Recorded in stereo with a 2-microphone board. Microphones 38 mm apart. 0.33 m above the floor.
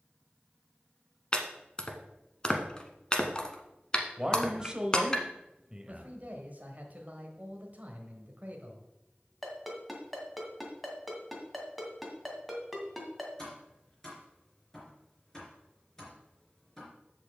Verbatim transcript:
Why are you so late? He For three days I had to lie all the time in the cradle.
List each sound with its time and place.
1.3 s chopping: 25° left (ahead or behind), 1.0 m
4.2 s a man speaking: 20° right (ahead or behind), 1.2 m
5.9 s a man speaking: 45° right (ahead or behind), 1.2 m
9.4 s a ringtone: centre (ahead or behind), 1.8 m
13.4 s tapping: 15° left (ahead or behind), 3 m